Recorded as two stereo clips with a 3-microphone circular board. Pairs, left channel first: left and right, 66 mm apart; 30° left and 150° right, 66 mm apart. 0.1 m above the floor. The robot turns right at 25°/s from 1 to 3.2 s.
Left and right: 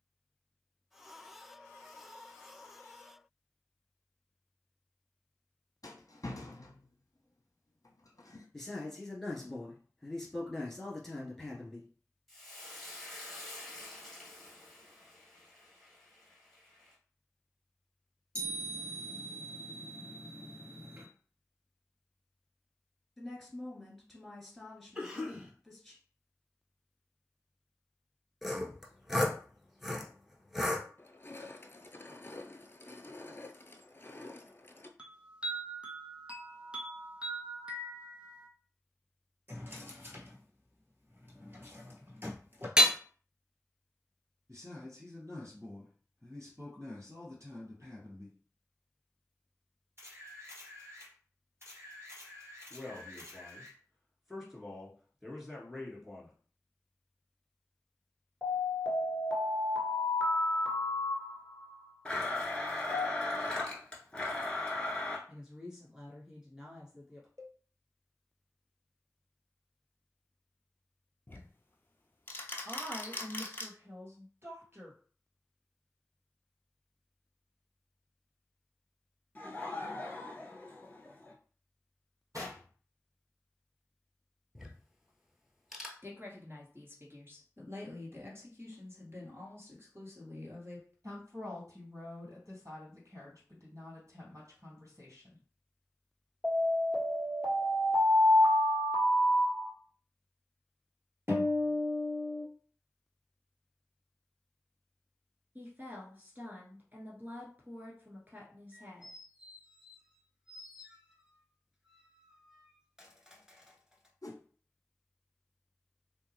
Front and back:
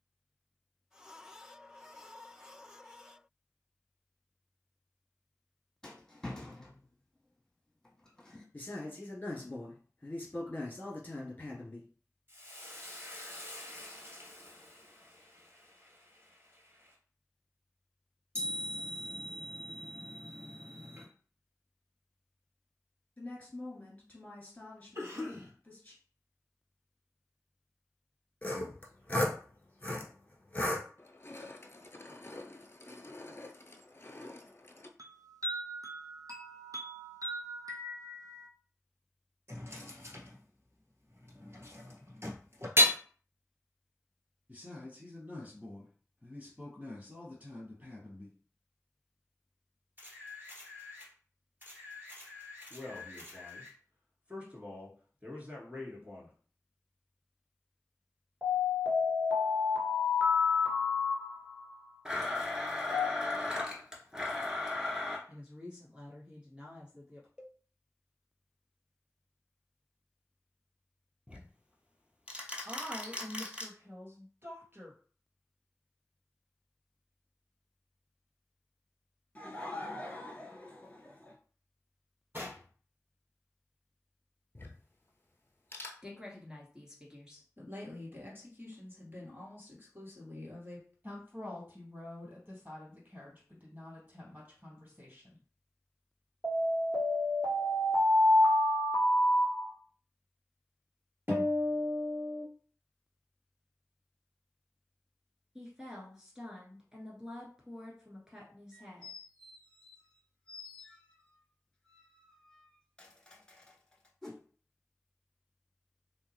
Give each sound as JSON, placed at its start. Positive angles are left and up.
{"t": 5.8, "sound": "a rattle", "azimuth_deg": 115, "distance_m": 1.0}
{"t": 8.5, "sound": "a man speaking", "azimuth_deg": 10, "distance_m": 1.6}
{"t": 12.3, "sound": "frying", "azimuth_deg": 180, "distance_m": 1.9}
{"t": 18.4, "sound": "a chime", "azimuth_deg": -120, "distance_m": 2.0}
{"t": 23.2, "sound": "a woman speaking", "azimuth_deg": 5, "distance_m": 1.4}
{"t": 24.9, "sound": "a cough", "azimuth_deg": -160, "distance_m": 2.5}
{"t": 28.4, "sound": "sawing", "azimuth_deg": -5, "distance_m": 0.9}
{"t": 31.0, "sound": "crushing", "azimuth_deg": 55, "distance_m": 0.5}
{"t": 35.0, "sound": "a chime", "azimuth_deg": -160, "distance_m": 0.7}
{"t": 39.5, "sound": "a drawer", "azimuth_deg": -130, "distance_m": 1.4}
{"t": 42.8, "sound": "hammering", "azimuth_deg": -160, "distance_m": 0.5}
{"t": 44.5, "sound": "a man speaking", "azimuth_deg": -90, "distance_m": 2.5}
{"t": 50.0, "sound": "a camera shutter", "azimuth_deg": -105, "distance_m": 2.5}
{"t": 52.7, "sound": "a man speaking", "azimuth_deg": -170, "distance_m": 1.5}
{"t": 58.4, "sound": "an alarm", "azimuth_deg": 165, "distance_m": 1.3}
{"t": 62.0, "sound": "a blender", "azimuth_deg": 145, "distance_m": 1.0}
{"t": 65.3, "sound": "a woman speaking", "azimuth_deg": -145, "distance_m": 1.1}
{"t": 67.4, "sound": "a cowbell", "azimuth_deg": -80, "distance_m": 0.7}
{"t": 71.3, "sound": "ticking", "azimuth_deg": 145, "distance_m": 0.8}
{"t": 72.7, "sound": "a woman speaking", "azimuth_deg": -115, "distance_m": 1.6}
{"t": 79.3, "sound": "laughter", "azimuth_deg": 65, "distance_m": 1.2}
{"t": 82.3, "sound": "knocking", "azimuth_deg": -100, "distance_m": 2.0}
{"t": 84.5, "sound": "ticking", "azimuth_deg": -5, "distance_m": 0.8}
{"t": 86.0, "sound": "a woman speaking", "azimuth_deg": -80, "distance_m": 1.4}
{"t": 87.6, "sound": "a woman speaking", "azimuth_deg": -110, "distance_m": 2.0}
{"t": 91.0, "sound": "a woman speaking", "azimuth_deg": -90, "distance_m": 2.5}
{"t": 96.4, "sound": "an alarm", "azimuth_deg": -145, "distance_m": 2.0}
{"t": 101.3, "sound": "a guitar", "azimuth_deg": -115, "distance_m": 2.0}
{"t": 105.5, "sound": "a woman speaking", "azimuth_deg": -80, "distance_m": 1.2}
{"t": 108.7, "sound": "a squeak", "azimuth_deg": -25, "distance_m": 0.7}
{"t": 114.2, "sound": "a whoosh", "azimuth_deg": 115, "distance_m": 1.1}